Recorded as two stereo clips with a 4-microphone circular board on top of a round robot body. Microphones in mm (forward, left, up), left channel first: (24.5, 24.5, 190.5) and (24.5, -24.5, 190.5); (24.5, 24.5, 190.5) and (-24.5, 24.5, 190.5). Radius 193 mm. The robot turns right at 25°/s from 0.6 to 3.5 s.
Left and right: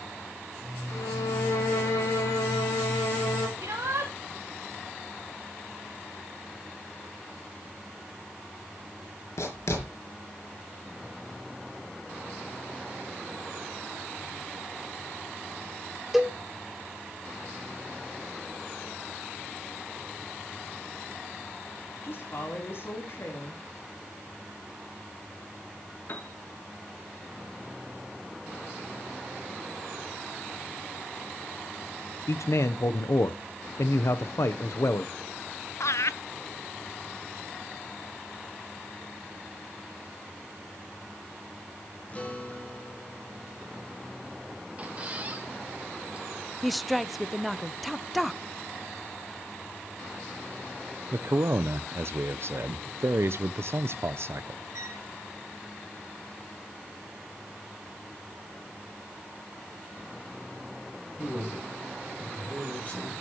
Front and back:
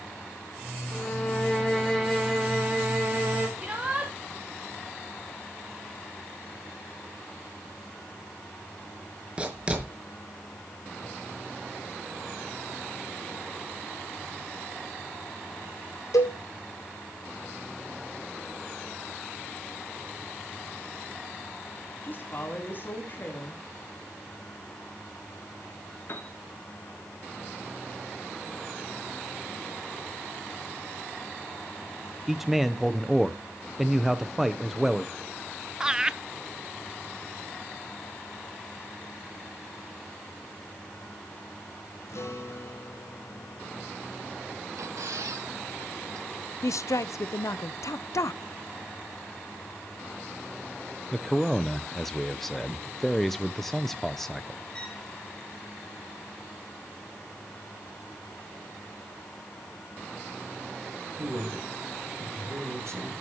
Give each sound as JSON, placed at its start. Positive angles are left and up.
{"t": 0.9, "sound": "a violin", "azimuth_deg": 60, "distance_m": 4.5}
{"t": 3.6, "sound": "a shout", "azimuth_deg": -110, "distance_m": 4.5}
{"t": 9.4, "sound": "writing", "azimuth_deg": 110, "distance_m": 4.0}
{"t": 16.1, "sound": "a cowbell", "azimuth_deg": -10, "distance_m": 0.6}
{"t": 22.0, "sound": "a woman speaking", "azimuth_deg": 50, "distance_m": 3.5}
{"t": 26.1, "sound": "a piano", "azimuth_deg": 40, "distance_m": 0.9}
{"t": 32.3, "sound": "a man speaking", "azimuth_deg": 95, "distance_m": 0.8}
{"t": 35.8, "sound": "laughter", "azimuth_deg": 105, "distance_m": 0.8}
{"t": 42.1, "sound": "a guitar", "azimuth_deg": 25, "distance_m": 2.5}
{"t": 44.8, "sound": "a squeak", "azimuth_deg": -155, "distance_m": 0.5}
{"t": 46.6, "sound": "a woman speaking", "azimuth_deg": 0, "distance_m": 0.7}
{"t": 51.1, "sound": "a man speaking", "azimuth_deg": -85, "distance_m": 0.8}
{"t": 54.7, "sound": "a violin", "azimuth_deg": -75, "distance_m": 2.5}
{"t": 61.2, "sound": "a man speaking", "azimuth_deg": 155, "distance_m": 8.0}